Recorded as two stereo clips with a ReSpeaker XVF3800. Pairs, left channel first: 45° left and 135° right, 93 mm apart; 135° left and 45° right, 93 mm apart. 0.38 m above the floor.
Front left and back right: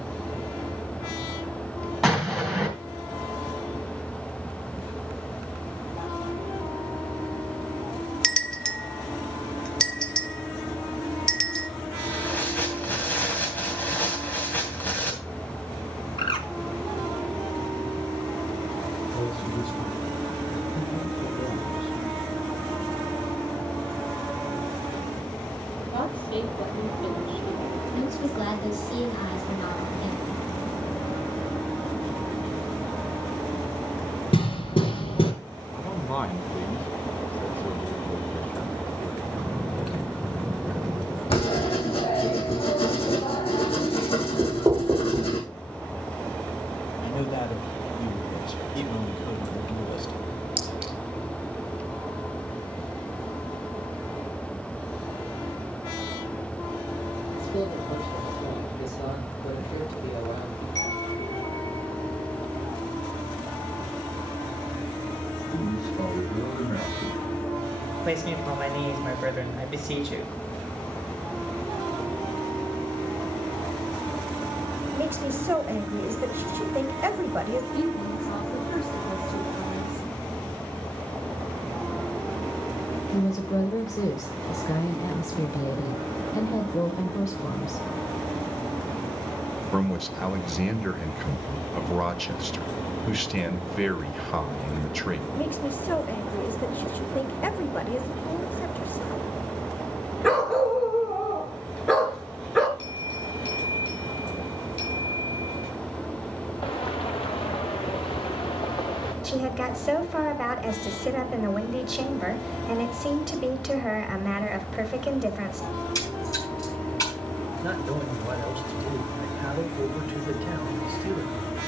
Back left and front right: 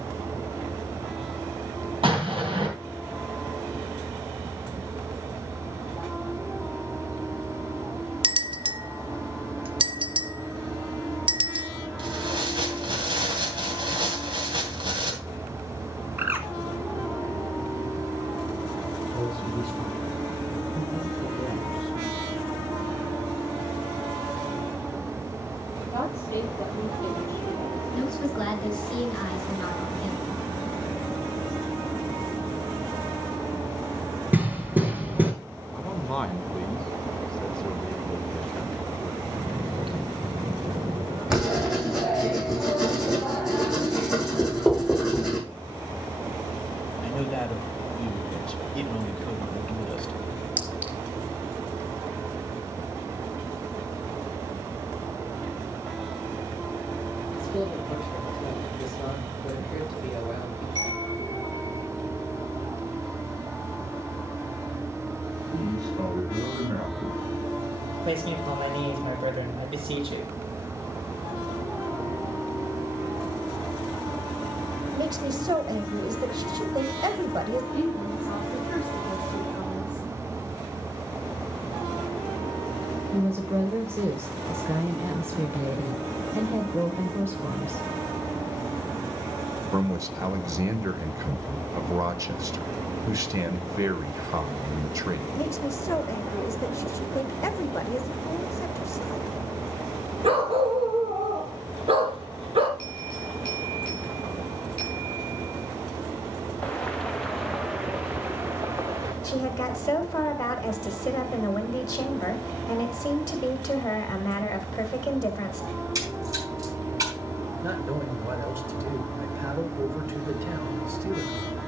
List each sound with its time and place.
2.0 s an explosion: 45° right, 3.5 m
8.2 s a bell: 35° right, 0.6 m
12.0 s tearing paper: 25° right, 3 m
16.2 s a bird: 20° left, 1.3 m
19.1 s a man speaking: 50° left, 6.5 m
25.8 s a woman speaking: 70° left, 7.5 m
27.9 s a woman speaking: 55° left, 5 m
34.3 s hammering: 25° left, 1.7 m
35.7 s a man speaking: 70° left, 0.8 m
39.2 s snoring: 45° right, 4.5 m
41.3 s writing: 40° left, 5.5 m
44.4 s knocking: 135° right, 0.5 m
47.0 s a man speaking: 55° left, 1.5 m
50.6 s a clink: 120° right, 3 m
57.3 s a man speaking: 45° left, 7 m
60.8 s a chime: 5° right, 3.5 m
65.5 s a man speaking: 10° left, 4.5 m
68.0 s a man speaking: 50° right, 4.5 m
75.0 s a woman speaking: 75° right, 1.6 m
77.7 s a woman speaking: 65° left, 4.5 m
83.1 s a woman speaking: 10° left, 1.1 m
89.7 s a man speaking: 45° right, 0.9 m
95.3 s a woman speaking: 100° left, 0.9 m
100.2 s a dog barking: 40° right, 2 m
102.8 s a bell: 55° left, 6 m
106.6 s footsteps: 65° left, 1.3 m; by 109.1 s 10° left, 1.7 m
109.2 s a woman speaking: 135° left, 1.5 m
115.7 s a splash: straight ahead, 3 m
117.6 s a man speaking: 75° right, 1.6 m